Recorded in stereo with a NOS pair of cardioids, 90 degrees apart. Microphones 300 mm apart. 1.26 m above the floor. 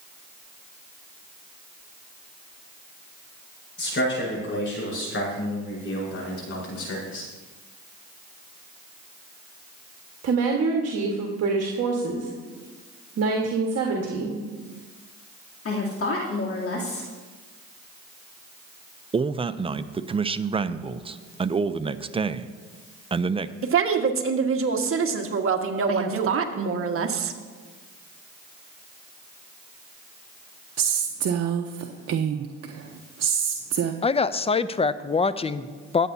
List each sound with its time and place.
3.8 s a man speaking: 40° left, 6.5 m; by 7.3 s 55° left, 4 m
10.2 s a woman speaking: 55° right, 1.7 m
15.7 s a woman speaking: 50° left, 3 m
19.1 s a man speaking: 20° right, 0.6 m
23.6 s a woman speaking: 45° right, 1.7 m
25.9 s a woman speaking: 45° right, 1.4 m
30.8 s a woman speaking: 55° right, 0.9 m
34.0 s a woman speaking: 20° left, 0.5 m